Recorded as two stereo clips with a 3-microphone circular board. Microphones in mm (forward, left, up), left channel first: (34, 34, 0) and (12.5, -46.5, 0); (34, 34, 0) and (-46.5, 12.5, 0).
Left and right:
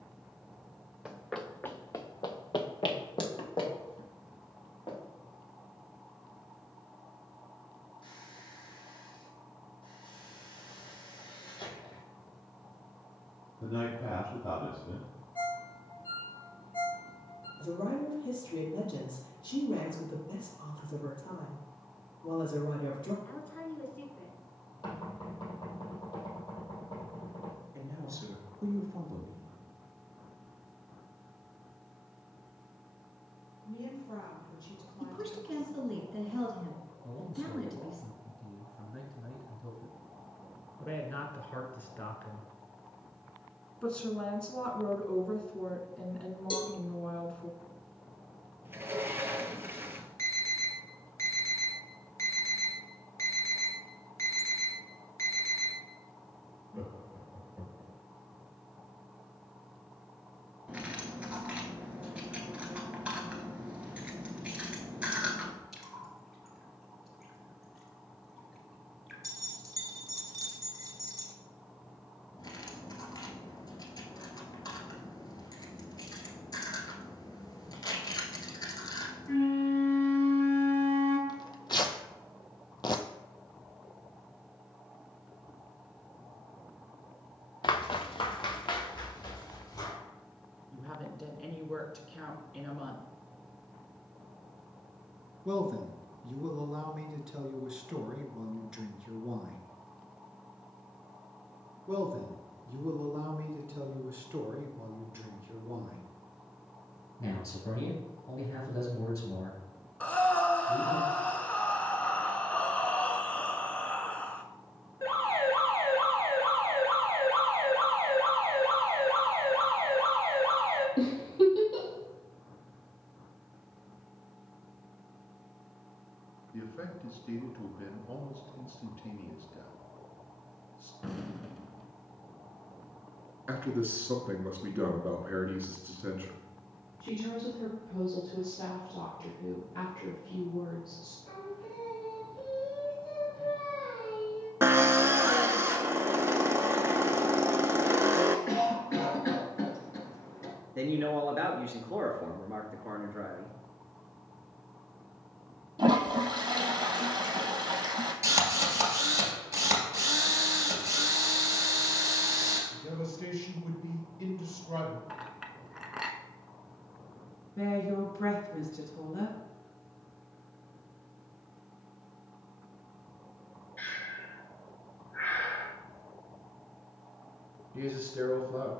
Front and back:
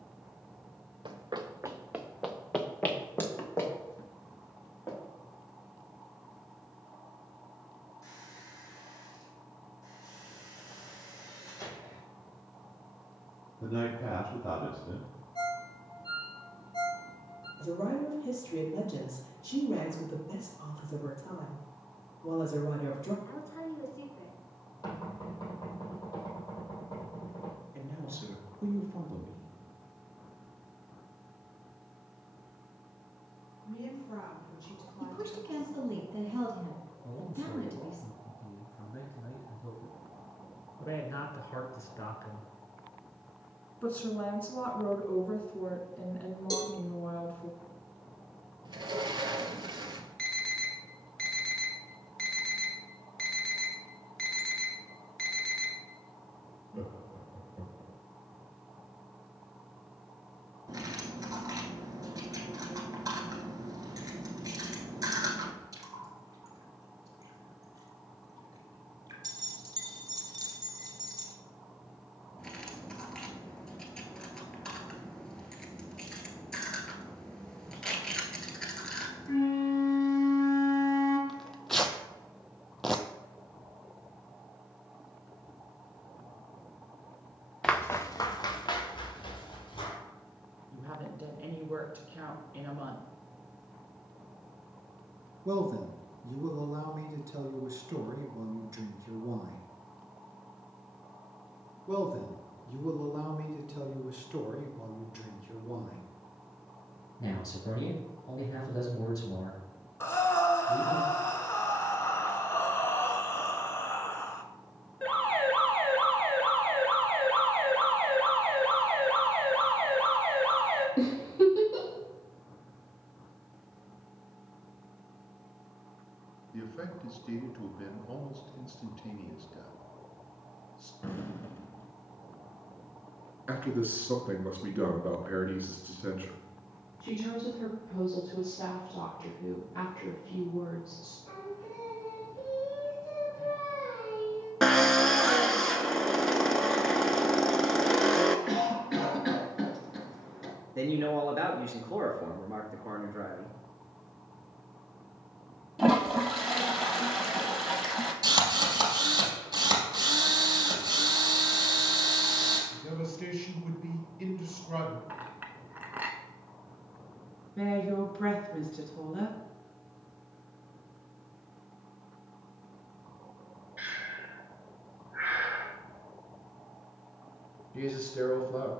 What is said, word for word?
The night passed without incident. As a writer of history and legends, she ranks with the best authors of her time. While as a writer of drama, I'll tell you a secret. And now, sir, will you follow me? Mian frowned when she declined. He pushed against the link that held him, and found it to be something. From night to night until but I had not the heart to stop him. But Sir Lancelot rode over thwart and endlong in the wild forest. To count in a month. Well then, you will allow me to tell you a story while you drink your wine. Well then, you will allow me to tell you a story while you drink your wine. Now, Sophronia, only half a dozen words more. The effect is stated to have been almost instantaneous death. After this, something must be done about Paradise's detention. She turns with her proposal to a staff doctor who, after a few words, Then you know all about using chloroform, remarked the coroner dryly. Devastation would be indescribable. Bear your breath, Mister Toller. Use a sterile flower.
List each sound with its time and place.
1.1 s running footsteps: 175° left, 0.9 m; by 5.0 s 65° left, 3 m
8.0 s a squeak: 65° left, 2.5 m
13.6 s a man speaking: 70° left, 3 m
15.3 s a ringtone: 30° left, 1.8 m
17.6 s a woman speaking: 65° left, 3.5 m
23.2 s a woman speaking: 30° left, 1.2 m
24.8 s knocking: 55° left, 3 m
27.7 s a man speaking: 125° right, 1.4 m
33.6 s a woman speaking: 50° left, 3.5 m
35.0 s a woman speaking: 165° left, 2.0 m
37.0 s a man speaking: 10° right, 1.4 m
40.8 s a man speaking: 25° left, 1.3 m
43.8 s a woman speaking: 20° left, 1.2 m
46.5 s a cowbell: 55° left, 1.1 m
48.6 s a sliding door: 165° right, 0.5 m
50.2 s an alarm: 95° left, 1.6 m
56.7 s laughter: 160° right, 2 m
60.7 s cutlery clinking: 175° right, 1.3 m
65.7 s a splash: 170° left, 1.8 m
69.2 s keys jangling: 140° right, 1.4 m
72.4 s cutlery clinking: 95° left, 1.2 m
79.3 s a flute: 20° left, 0.9 m
81.3 s tearing paper: 100° left, 0.6 m
87.6 s footsteps: 100° left, 0.6 m; by 90.0 s 35° left, 2.5 m
90.7 s a woman speaking: 160° left, 1.4 m
95.5 s a man speaking: 175° left, 1.3 m
101.9 s a man speaking: 95° right, 1.2 m
107.2 s a man speaking: 45° left, 3 m
110.0 s breathing: 15° left, 0.5 m
115.0 s an alarm: 80° left, 1.1 m
121.0 s a giggle: 75° left, 2.5 m
126.5 s a man speaking: 85° left, 1.1 m
131.0 s an explosion: 15° right, 0.6 m
133.5 s a man speaking: 135° right, 1.1 m
137.0 s a woman speaking: 55° left, 2 m
141.2 s singing: 70° left, 2.5 m
144.6 s a drill: 65° right, 0.6 m
148.5 s a cough: 105° left, 2 m
150.8 s a man speaking: 155° right, 1.5 m
155.8 s a toilet flushing: 80° right, 1.0 m
158.2 s a drill: 155° right, 1.9 m
162.7 s a man speaking: 110° left, 2.5 m
165.1 s a clink: 175° right, 0.7 m
167.6 s a woman speaking: 90° left, 2 m
173.8 s breathing: 135° left, 0.7 m
177.7 s a man speaking: 65° right, 1.3 m